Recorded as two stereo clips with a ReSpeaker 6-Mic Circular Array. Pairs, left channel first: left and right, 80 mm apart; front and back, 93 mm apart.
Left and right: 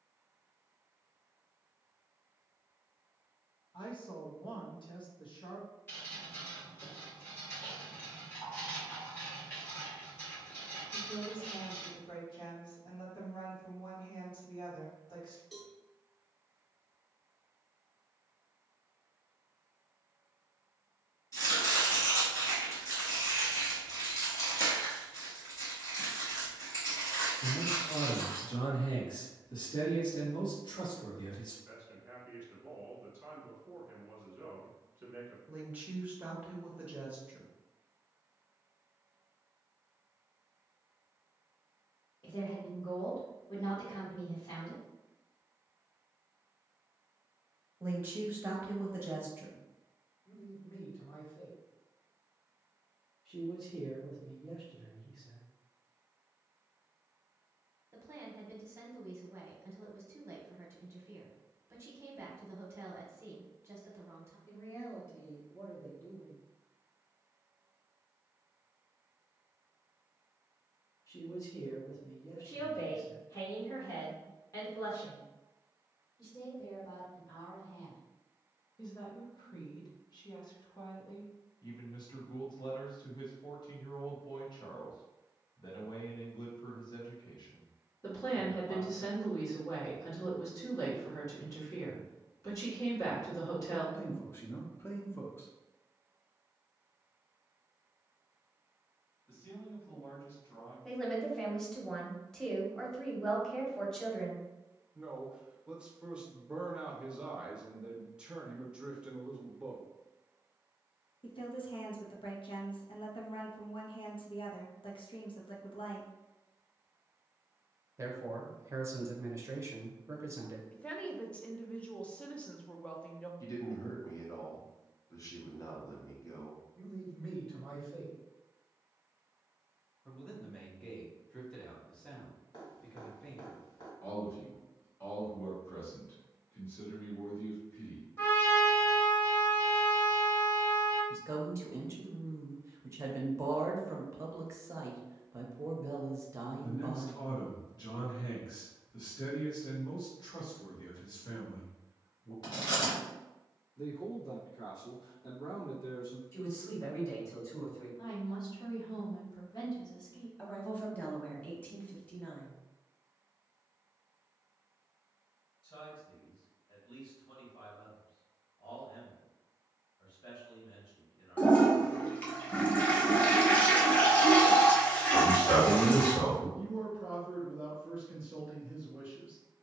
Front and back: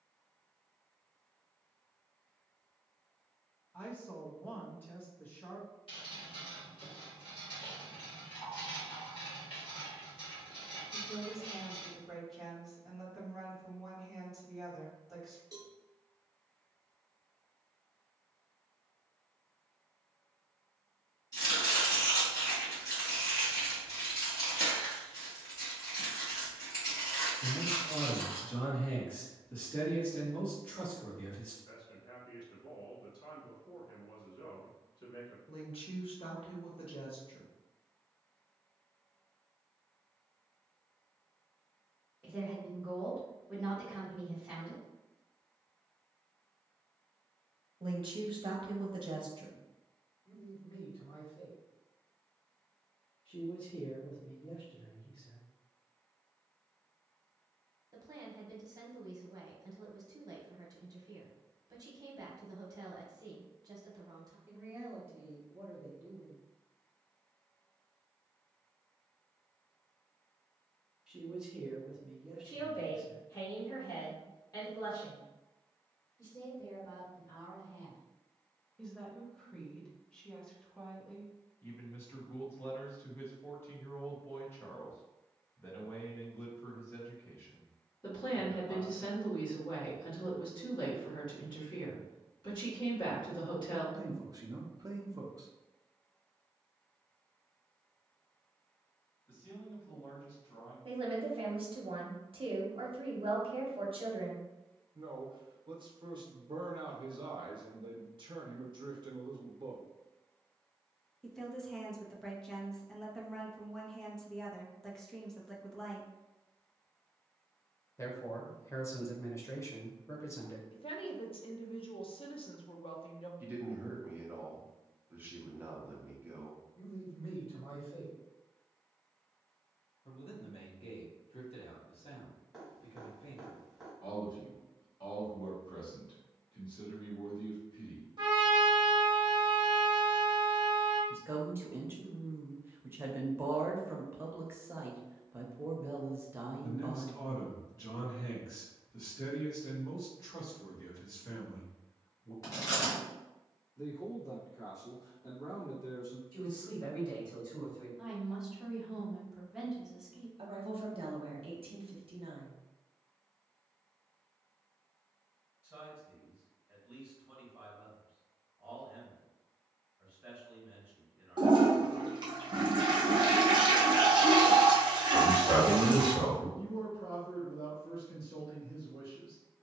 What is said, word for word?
I saw one test the sharp He filled his hands with the grape cans and let them run from one hand to the other, like The next audience, John Hanks, the steadiest and most trustworthy of his best and happiest of all, the time before him was his own, to make a Ling Chu stopped him with a gesture. If there had been gold, would not the company have found it? Ling Chu stopped him with a gesture. You leave me to my fate. She was here with me yesterday, he said. The plan had been to send Louise away until it was too late for her to interfere. But she came back to the hotel at sea, just at the wrong time. In reality, what are they doing? She was here with me yesterday. She obeyed, hanging her head and blushing. She stayed there about an hour and a half. Is that your creed? She asked quietly. Even Mister Gould's letters to his fourteen-year-old boy Charles, then away in England for his education. The plan had been to send Louise away until it was too late for her to interfere. But she came back to the hotel. Plain folks, you know, plain folks. The ceiling of the largest drawing... They limit their families to one, two, or three well-cared-for children. No, let's first burn out his eyes and then turn him adrift in a little boat. He filled his hands with the bright gems and let them run from one hand to the other, like streams of liquid light. Therefore, Harrison's administration represented... If any of its individual citizens were wealthy, no... He didn't hurt me at all, but she would not let me go. You leave me to my fate. From within the main gate drifted out a sound, becoming fainter. All of you, all who are present, consider me worthy of pity. He's going to enter the room, which had been barred from public sight by poor Bella's dying body. The next autumn, John Hanks, the steadiest and most trustworthy of his family. They hold that castle, and round it there's an... She would sleep every day till two or three. I must hurry home and prevent his escape. Arrival from Delaware, eighteen fifty-nine. Besides these, at least twenty-five others, all eminent, are specially mentioned in our... Are you stopping me or so? You are proffered without first consulting his wishes.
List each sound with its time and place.
3.7 s a woman speaking: 70° left, 0.9 m
5.9 s dripping: 25° left, 1.4 m
10.9 s a woman speaking: 90° left, 1.7 m
15.5 s a cowbell: 175° left, 0.8 m
21.3 s chopping: 45° left, 1.7 m
27.4 s a man speaking: 70° left, 1.4 m
31.6 s a man speaking: 30° right, 1.4 m
35.5 s a woman speaking: 20° right, 1.0 m
42.2 s a woman speaking: 105° left, 1.1 m
47.8 s a woman speaking: 150° right, 0.9 m
50.2 s a man speaking: 45° left, 1.8 m
53.2 s a man speaking: 5° left, 0.7 m
57.9 s a woman speaking: 140° right, 0.9 m
64.5 s a man speaking: 130° left, 0.8 m
71.1 s a man speaking: 100° left, 1.0 m
72.4 s a woman speaking: 45° left, 1.8 m
76.2 s a woman speaking: 50° left, 1.8 m
78.8 s a woman speaking: 80° left, 0.9 m
81.6 s a man speaking: 65° left, 1.0 m
88.0 s a woman speaking: 40° left, 1.6 m
93.9 s a man speaking: 140° left, 0.6 m
99.3 s a man speaking: 30° left, 1.7 m
100.8 s a woman speaking: 175° left, 0.8 m
105.0 s a man speaking: 165° right, 0.7 m
111.2 s a woman speaking: 85° left, 0.6 m
118.0 s a man speaking: 45° right, 0.7 m
120.7 s a woman speaking: 15° left, 0.5 m
123.4 s a man speaking: 115° left, 0.8 m
126.8 s a man speaking: 10° left, 1.4 m
130.1 s a man speaking: 10° left, 1.0 m
132.5 s dripping: 95° left, 1.8 m
134.0 s a man speaking: 30° left, 1.2 m
138.2 s a trumpet: 150° left, 0.9 m
141.1 s a woman speaking: 125° right, 0.7 m
146.6 s a man speaking: 55° left, 0.9 m
152.4 s chewing: 55° left, 1.1 m
153.8 s a man speaking: 55° left, 1.4 m
156.3 s a man speaking: 45° left, 2.0 m
158.0 s a woman speaking: 95° left, 1.1 m
160.4 s a woman speaking: 160° left, 0.8 m
165.6 s a man speaking: 105° left, 1.7 m
171.4 s a toilet flushing: 160° left, 0.6 m
175.1 s a man speaking: 45° left, 1.9 m
176.6 s a man speaking: 25° right, 1.5 m